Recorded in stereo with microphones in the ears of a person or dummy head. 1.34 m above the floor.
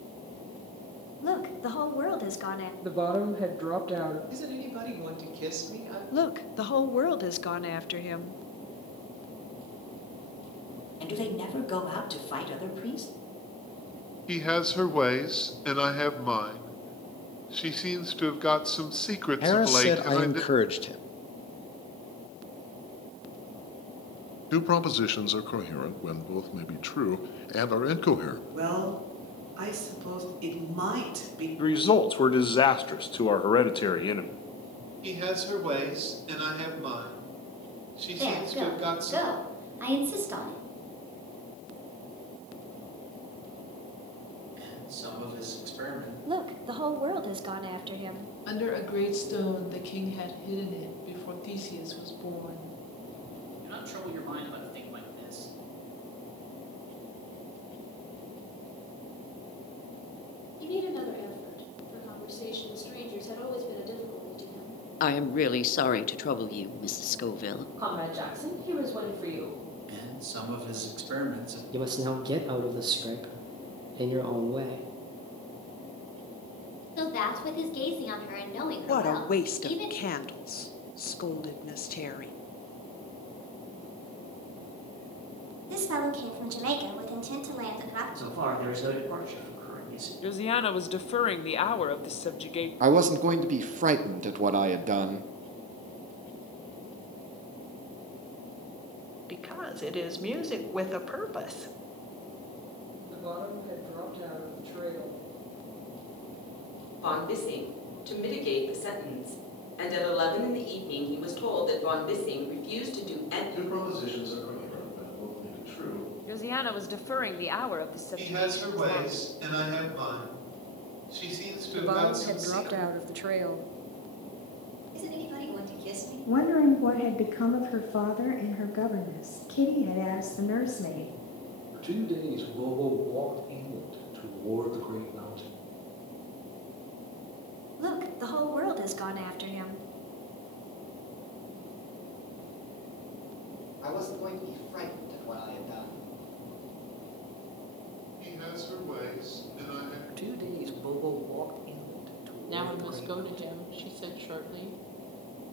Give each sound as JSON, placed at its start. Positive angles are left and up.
{"t": 1.2, "sound": "a woman speaking", "side_deg": 70, "distance_m": 1.2}
{"t": 2.8, "sound": "a woman speaking", "side_deg": -20, "distance_m": 0.8}
{"t": 4.3, "sound": "a woman speaking", "side_deg": -75, "distance_m": 4.0}
{"t": 6.1, "sound": "a woman speaking", "side_deg": 60, "distance_m": 0.6}
{"t": 11.0, "sound": "a man speaking", "side_deg": 30, "distance_m": 2.5}
{"t": 14.3, "sound": "a man speaking", "side_deg": 10, "distance_m": 0.7}
{"t": 19.4, "sound": "a man speaking", "side_deg": 35, "distance_m": 0.5}
{"t": 24.5, "sound": "a man speaking", "side_deg": 60, "distance_m": 0.6}
{"t": 28.5, "sound": "a man speaking", "side_deg": -85, "distance_m": 4.0}
{"t": 31.6, "sound": "a man speaking", "side_deg": 30, "distance_m": 0.7}
{"t": 35.0, "sound": "a man speaking", "side_deg": -35, "distance_m": 2.5}
{"t": 38.2, "sound": "a woman speaking", "side_deg": -10, "distance_m": 3.0}
{"t": 44.6, "sound": "a man speaking", "side_deg": -65, "distance_m": 6.0}
{"t": 46.3, "sound": "a woman speaking", "side_deg": -25, "distance_m": 0.7}
{"t": 48.5, "sound": "a woman speaking", "side_deg": 65, "distance_m": 2.0}
{"t": 53.6, "sound": "a man speaking", "side_deg": -60, "distance_m": 3.0}
{"t": 60.6, "sound": "a woman speaking", "side_deg": 20, "distance_m": 5.0}
{"t": 65.0, "sound": "a woman speaking", "side_deg": 45, "distance_m": 0.7}
{"t": 67.8, "sound": "a woman speaking", "side_deg": -20, "distance_m": 2.5}
{"t": 69.9, "sound": "a man speaking", "side_deg": -70, "distance_m": 2.5}
{"t": 71.7, "sound": "a man speaking", "side_deg": -25, "distance_m": 1.0}
{"t": 77.0, "sound": "a woman speaking", "side_deg": 50, "distance_m": 2.5}
{"t": 78.9, "sound": "a woman speaking", "side_deg": 55, "distance_m": 0.8}
{"t": 85.7, "sound": "a woman speaking", "side_deg": -80, "distance_m": 3.0}
{"t": 88.2, "sound": "a man speaking", "side_deg": -80, "distance_m": 2.5}
{"t": 90.2, "sound": "a woman speaking", "side_deg": 40, "distance_m": 0.6}
{"t": 92.8, "sound": "a man speaking", "side_deg": -35, "distance_m": 0.6}
{"t": 99.3, "sound": "a woman speaking", "side_deg": 0, "distance_m": 1.3}
{"t": 103.1, "sound": "a woman speaking", "side_deg": -30, "distance_m": 2.5}
{"t": 107.0, "sound": "a woman speaking", "side_deg": 70, "distance_m": 5.0}
{"t": 113.5, "sound": "a man speaking", "side_deg": 60, "distance_m": 5.0}
{"t": 116.3, "sound": "a woman speaking", "side_deg": 20, "distance_m": 0.6}
{"t": 118.2, "sound": "a man speaking", "side_deg": -65, "distance_m": 6.5}
{"t": 121.7, "sound": "a woman speaking", "side_deg": -65, "distance_m": 0.8}
{"t": 124.9, "sound": "a woman speaking", "side_deg": -75, "distance_m": 4.5}
{"t": 126.3, "sound": "a woman speaking", "side_deg": 80, "distance_m": 1.3}
{"t": 131.7, "sound": "a man speaking", "side_deg": -30, "distance_m": 3.0}
{"t": 137.8, "sound": "a woman speaking", "side_deg": -80, "distance_m": 1.8}
{"t": 143.8, "sound": "a man speaking", "side_deg": 60, "distance_m": 5.5}
{"t": 148.2, "sound": "a man speaking", "side_deg": -85, "distance_m": 4.5}
{"t": 150.1, "sound": "a man speaking", "side_deg": -75, "distance_m": 1.3}
{"t": 152.5, "sound": "a woman speaking", "side_deg": -20, "distance_m": 0.9}